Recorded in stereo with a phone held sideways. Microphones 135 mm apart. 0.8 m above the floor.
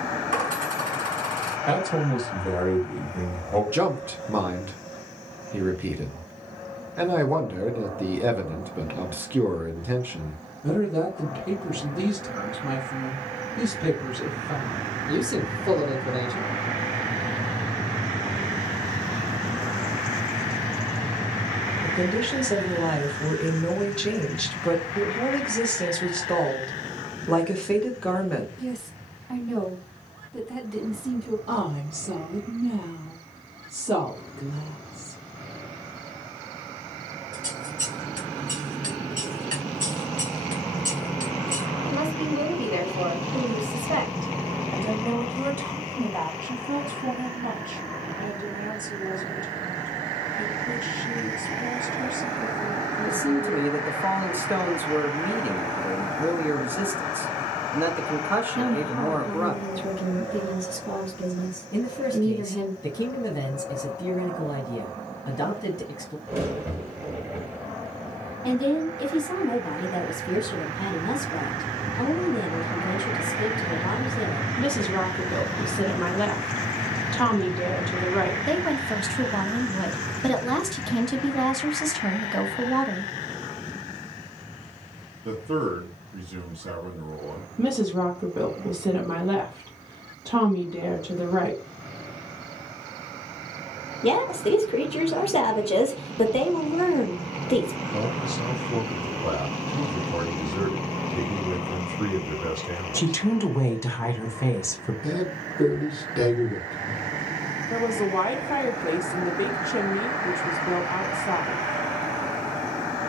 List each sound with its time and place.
0.3 s a dropped coin: 90° right, 1.8 m
1.7 s a man speaking: centre (ahead or behind), 1.2 m
3.7 s a man speaking: 15° right (ahead or behind), 0.6 m
10.6 s a woman speaking: 5° right (ahead or behind), 1.1 m
15.1 s a man speaking: 30° right (ahead or behind), 0.7 m
21.8 s a woman speaking: 5° left (ahead or behind), 1.1 m
28.6 s a woman speaking: centre (ahead or behind), 1.1 m
31.5 s a woman speaking: 50° right (ahead or behind), 1.3 m
37.3 s scissors: 75° right (ahead or behind), 1.0 m
41.8 s a woman speaking: 70° right (ahead or behind), 1.8 m
44.7 s a woman speaking: 15° right (ahead or behind), 1.5 m
46.4 s a woman speaking: 75° right (ahead or behind), 2.0 m
53.1 s a man speaking: 15° right (ahead or behind), 0.7 m
58.6 s a woman speaking: 55° right (ahead or behind), 1.7 m
61.7 s a man speaking: 25° left (ahead or behind), 0.7 m
66.3 s a crack: 20° right (ahead or behind), 1.4 m
68.4 s a woman speaking: 30° left (ahead or behind), 1.2 m
74.6 s a woman speaking: 10° left (ahead or behind), 1.0 m
78.5 s a woman speaking: centre (ahead or behind), 0.6 m
85.2 s a man speaking: 50° right (ahead or behind), 0.9 m
87.6 s a woman speaking: 25° right (ahead or behind), 0.9 m
94.0 s a woman speaking: 45° left (ahead or behind), 0.7 m
97.9 s a man speaking: 65° right (ahead or behind), 1.8 m
102.9 s a woman speaking: 20° left (ahead or behind), 0.6 m
105.0 s a man speaking: 35° left (ahead or behind), 0.9 m
107.7 s a woman speaking: 25° left (ahead or behind), 0.6 m